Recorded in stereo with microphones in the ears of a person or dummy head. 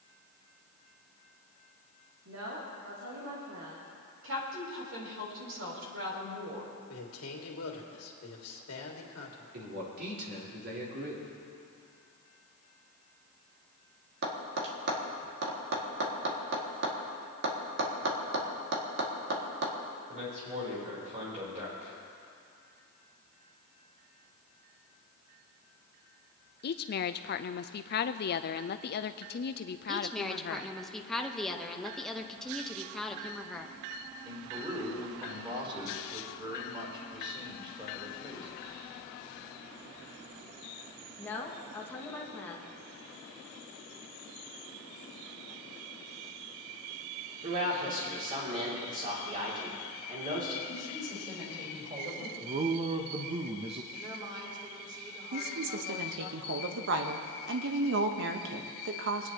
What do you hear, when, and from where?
2.2 s a woman speaking: 80° right, 2 m
4.2 s a woman speaking: 70° right (ahead or behind), 3.5 m
6.9 s a man speaking: 85° left, 2.5 m
9.5 s a man speaking: 55° right (ahead or behind), 4 m
14.2 s tapping: 60° right (ahead or behind), 2 m
20.1 s a man speaking: 35° right (ahead or behind), 4 m
26.6 s a woman speaking: 50° left (ahead or behind), 0.5 m
29.9 s a woman speaking: centre (ahead or behind), 0.9 m
34.2 s a man speaking: 25° right (ahead or behind), 5 m
41.2 s a woman speaking: 10° left (ahead or behind), 1.8 m
47.4 s a man speaking: 40° right (ahead or behind), 2.5 m
50.7 s a woman speaking: 35° right (ahead or behind), 4.5 m
52.4 s a man speaking: 30° right (ahead or behind), 0.6 m
53.9 s a woman speaking: 25° right (ahead or behind), 3.5 m
55.3 s a woman speaking: 60° right (ahead or behind), 1.1 m